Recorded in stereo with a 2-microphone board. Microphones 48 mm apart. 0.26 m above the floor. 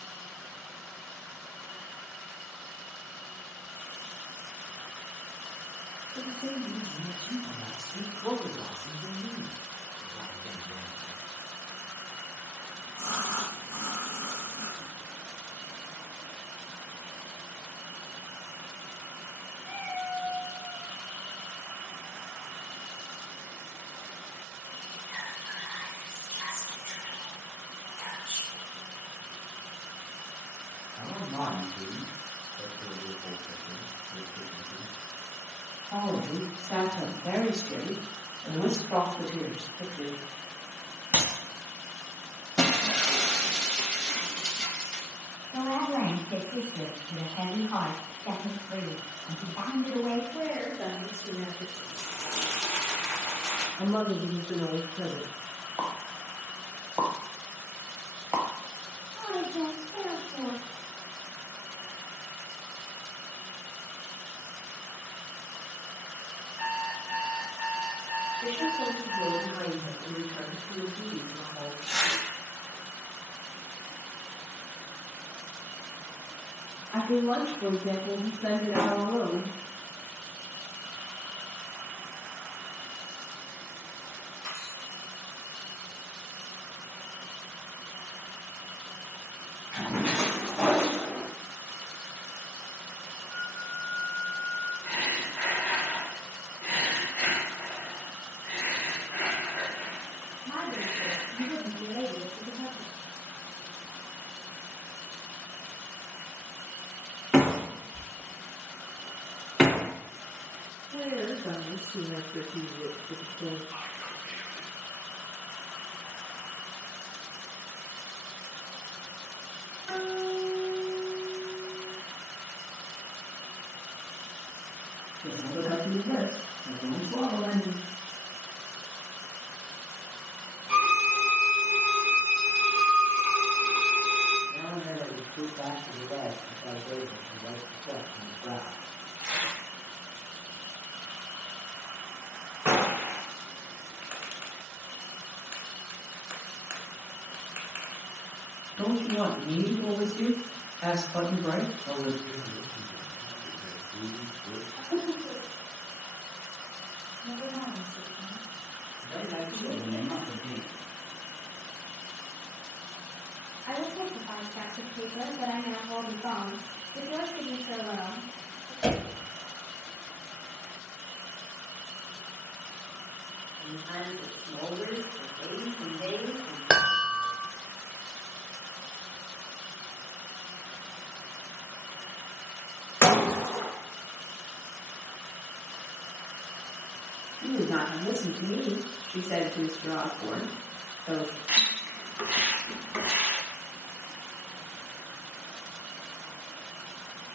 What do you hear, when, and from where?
6.2 s a man speaking: 40° left (ahead or behind), 1.4 m; by 11.2 s 25° right (ahead or behind), 2.5 m
12.7 s a splash: 55° left (ahead or behind), 1.1 m
19.6 s a cat meowing: 30° right (ahead or behind), 1.6 m
24.9 s whispering: 15° right (ahead or behind), 1.7 m
31.0 s a man speaking: 25° left (ahead or behind), 1.6 m
35.9 s a woman speaking: 5° left (ahead or behind), 1.3 m
41.1 s a clap: 30° right (ahead or behind), 1.8 m
42.6 s breaking glass: 20° left (ahead or behind), 0.6 m
45.5 s a woman speaking: 45° left (ahead or behind), 1.3 m
50.3 s a woman speaking: 20° left (ahead or behind), 1.5 m
51.7 s crumpling: 10° right (ahead or behind), 1.3 m
53.8 s a woman speaking: 20° left (ahead or behind), 1.3 m
55.8 s a pop: 25° right (ahead or behind), 0.6 m
59.2 s a woman speaking: 10° left (ahead or behind), 1.1 m
66.6 s an alarm clock: 35° right (ahead or behind), 1.6 m
68.4 s a woman speaking: 20° right (ahead or behind), 1.8 m
71.8 s tearing paper: 10° left (ahead or behind), 0.9 m
76.9 s a woman speaking: 10° right (ahead or behind), 2 m
78.8 s a snare drum: 30° right (ahead or behind), 1.5 m
84.4 s cutlery clinking: 5° right (ahead or behind), 1.6 m
89.7 s a splash: 15° right (ahead or behind), 1.2 m
93.3 s a flute: 20° left (ahead or behind), 1.4 m
94.8 s breathing: 30° left (ahead or behind), 1.1 m
100.5 s a woman speaking: 25° left (ahead or behind), 1.8 m
107.3 s a door slam: centre (ahead or behind), 1.7 m
110.9 s a woman speaking: centre (ahead or behind), 1.5 m
113.7 s whispering: 5° left (ahead or behind), 1.1 m
119.9 s a guitar: 5° left (ahead or behind), 1.3 m
125.2 s a man speaking: 20° left (ahead or behind), 1.9 m
130.7 s a violin: 25° right (ahead or behind), 0.9 m
134.5 s a man speaking: 25° right (ahead or behind), 1.2 m
139.2 s tearing paper: 30° right (ahead or behind), 0.9 m
142.7 s a gunshot: 50° right (ahead or behind), 0.8 m
144.0 s tapping: 40° right (ahead or behind), 0.8 m
148.8 s a woman speaking: 5° left (ahead or behind), 1.0 m
152.2 s a man speaking: 10° left (ahead or behind), 1.6 m
154.8 s laughter: 5° right (ahead or behind), 1.6 m
157.2 s a woman speaking: 20° left (ahead or behind), 1.5 m
159.0 s a man speaking: 25° left (ahead or behind), 1.5 m
163.7 s a woman speaking: 30° right (ahead or behind), 1.6 m
168.8 s a door slam: 15° left (ahead or behind), 0.8 m
173.6 s a woman speaking: 15° right (ahead or behind), 1.1 m
176.7 s a chime: 15° right (ahead or behind), 0.9 m
183.0 s breaking glass: 55° left (ahead or behind), 1.3 m
187.4 s a woman speaking: 15° left (ahead or behind), 1.1 m
191.5 s a splash: 30° right (ahead or behind), 0.6 m